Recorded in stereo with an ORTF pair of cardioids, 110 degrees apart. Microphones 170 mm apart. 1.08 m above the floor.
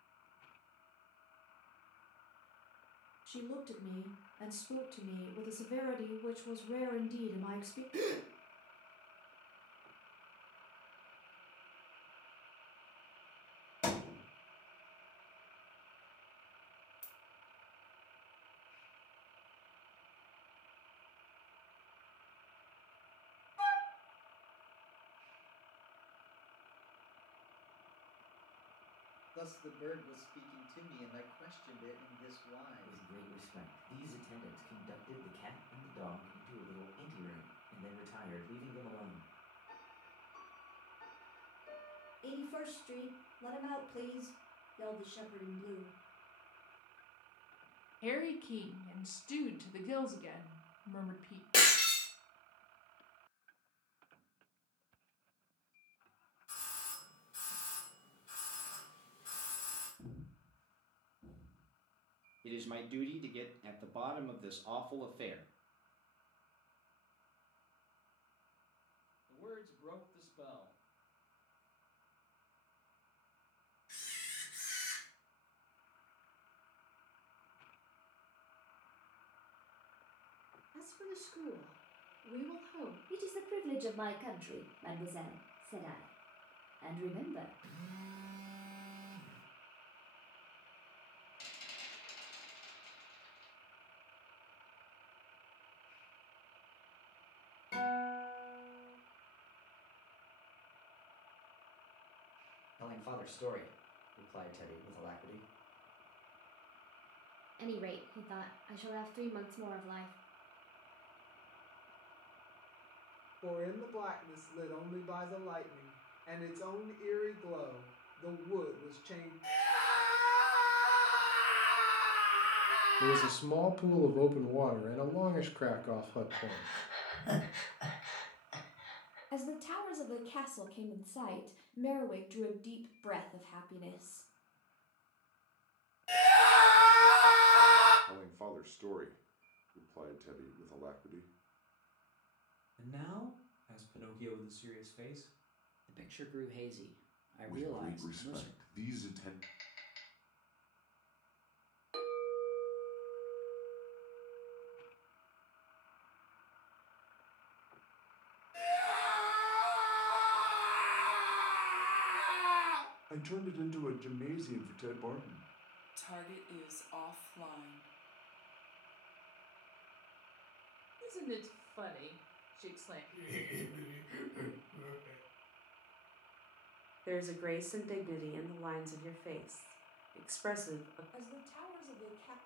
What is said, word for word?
She looked at me and spoke to me with a severity which was rare indeed in my experience. Thus the bird was speaking to me, and I questioned it in this wise. With great respect, these attendants conducted the cat and the dog into a little anteroom, and then retired, leaving them alone. eighty-first Street, let him out, please, yelled the shepherd in blue. Harry King and stewed to the gills again, murmured Pete. It is my duty to get at the bottom of this awful affair. The words broke the spell. As for the school, we will hope. It is the privilege of my country, mademoiselle, said I. And remember... Telling father's story, replied Teddy with alacrity. At any rate, he thought, I shall have three months more of life. For in the blackness lit only by the lightning, and its own eerie glow, the wood was changed. There was a small pool of open water and a longish crack off Hut Point. As the towers of the castle came in sight, Merriwig drew a deep breath of happiness. Telling father's story, replied Teddy with alacrity. And now, asked Pinocchio with a serious face. The picture grew hazy. I with realized... With great respect, these attend... I turned it into a gymnasium for Ted Barton. Target is offline. Isn't it funny? She exclaimed. There is a grace and dignity in the lines of your face, expressive of... As the towers of the cap...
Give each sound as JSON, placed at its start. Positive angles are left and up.
{"t": 3.3, "sound": "a woman speaking", "azimuth_deg": 65, "distance_m": 0.8}
{"t": 7.9, "sound": "a gasp", "azimuth_deg": -45, "distance_m": 0.8}
{"t": 13.8, "sound": "a thud", "azimuth_deg": 60, "distance_m": 1.0}
{"t": 17.0, "sound": "a ringtone", "azimuth_deg": 45, "distance_m": 1.5}
{"t": 23.6, "sound": "a flute", "azimuth_deg": 15, "distance_m": 0.9}
{"t": 29.4, "sound": "a man speaking", "azimuth_deg": 65, "distance_m": 1.1}
{"t": 32.8, "sound": "a man speaking", "azimuth_deg": 45, "distance_m": 1.1}
{"t": 39.7, "sound": "a piano", "azimuth_deg": 55, "distance_m": 1.4}
{"t": 42.2, "sound": "a woman speaking", "azimuth_deg": 55, "distance_m": 1.3}
{"t": 48.0, "sound": "a woman speaking", "azimuth_deg": 55, "distance_m": 0.7}
{"t": 51.5, "sound": "breaking glass", "azimuth_deg": 55, "distance_m": 1.5}
{"t": 56.5, "sound": "a doorbell", "azimuth_deg": 55, "distance_m": 1.7}
{"t": 60.0, "sound": "breathing", "azimuth_deg": 5, "distance_m": 0.9}
{"t": 62.4, "sound": "a man speaking", "azimuth_deg": -30, "distance_m": 0.5}
{"t": 69.3, "sound": "a man speaking", "azimuth_deg": 65, "distance_m": 1.0}
{"t": 73.9, "sound": "a camera shutter", "azimuth_deg": 55, "distance_m": 1.3}
{"t": 80.7, "sound": "a woman speaking", "azimuth_deg": -20, "distance_m": 0.7}
{"t": 83.1, "sound": "a woman speaking", "azimuth_deg": -10, "distance_m": 0.6}
{"t": 87.6, "sound": "a phone buzzing", "azimuth_deg": -65, "distance_m": 0.6}
{"t": 91.4, "sound": "a rattle", "azimuth_deg": 65, "distance_m": 1.6}
{"t": 97.7, "sound": "a guitar", "azimuth_deg": 60, "distance_m": 1.6}
{"t": 102.8, "sound": "a man speaking", "azimuth_deg": 50, "distance_m": 1.4}
{"t": 107.6, "sound": "a woman speaking", "azimuth_deg": -55, "distance_m": 0.5}
{"t": 113.4, "sound": "a woman speaking", "azimuth_deg": 15, "distance_m": 0.8}
{"t": 119.4, "sound": "a scream", "azimuth_deg": 60, "distance_m": 1.1}
{"t": 123.0, "sound": "a man speaking", "azimuth_deg": 60, "distance_m": 0.6}
{"t": 126.3, "sound": "breathing", "azimuth_deg": 45, "distance_m": 1.5}
{"t": 129.3, "sound": "a woman speaking", "azimuth_deg": 35, "distance_m": 0.7}
{"t": 136.1, "sound": "a scream", "azimuth_deg": 45, "distance_m": 1.6}
{"t": 138.1, "sound": "a man speaking", "azimuth_deg": -15, "distance_m": 0.6}
{"t": 142.8, "sound": "a man speaking", "azimuth_deg": -20, "distance_m": 0.9}
{"t": 145.9, "sound": "a man speaking", "azimuth_deg": -45, "distance_m": 0.5}
{"t": 147.5, "sound": "a man speaking", "azimuth_deg": 25, "distance_m": 0.7}
{"t": 149.4, "sound": "tapping", "azimuth_deg": 55, "distance_m": 1.1}
{"t": 151.9, "sound": "a clink", "azimuth_deg": -65, "distance_m": 0.7}
{"t": 158.5, "sound": "a scream", "azimuth_deg": 35, "distance_m": 1.3}
{"t": 163.1, "sound": "a man speaking", "azimuth_deg": 0, "distance_m": 0.7}
{"t": 166.0, "sound": "a woman speaking", "azimuth_deg": 40, "distance_m": 0.8}
{"t": 171.0, "sound": "a woman speaking", "azimuth_deg": -15, "distance_m": 0.8}
{"t": 173.1, "sound": "laughter", "azimuth_deg": 50, "distance_m": 1.6}
{"t": 177.1, "sound": "a woman speaking", "azimuth_deg": -15, "distance_m": 0.8}
{"t": 181.1, "sound": "a woman speaking", "azimuth_deg": 30, "distance_m": 1.0}